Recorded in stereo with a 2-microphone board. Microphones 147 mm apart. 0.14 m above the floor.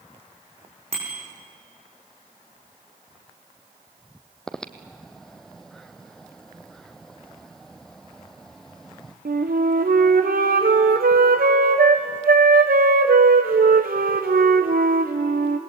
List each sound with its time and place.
0.9 s a bicycle bell: 40° right (ahead or behind), 5.5 m
4.5 s breathing: 5° left (ahead or behind), 1.0 m
9.2 s a flute: 85° right, 2.5 m